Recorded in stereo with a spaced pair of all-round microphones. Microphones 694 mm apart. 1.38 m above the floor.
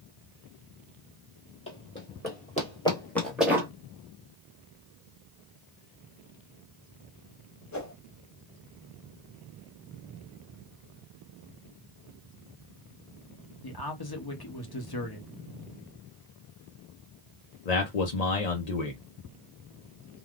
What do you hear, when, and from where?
1.7 s running footsteps: 20° left (ahead or behind), 1.6 m; by 3.7 s 5° right (ahead or behind), 1.3 m
7.7 s a whoosh: 25° left (ahead or behind), 0.7 m
13.6 s a man speaking: 35° left (ahead or behind), 0.8 m
17.6 s a man speaking: 65° left (ahead or behind), 0.7 m